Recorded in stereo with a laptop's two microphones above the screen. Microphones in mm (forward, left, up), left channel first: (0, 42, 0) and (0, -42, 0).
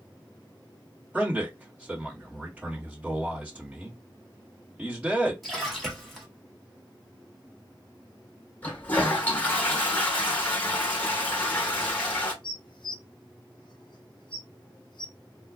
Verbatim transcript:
"Prendick," said Montgomery, turning his dull eyes to me. "He's dead."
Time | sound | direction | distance
1.1 | a man speaking | 20° right (ahead or behind) | 1.4 m
5.4 | a splash | centre (ahead or behind) | 0.9 m
8.6 | a toilet flushing | 20° left (ahead or behind) | 0.8 m
12.4 | dishes clattering | 60° left (ahead or behind) | 0.8 m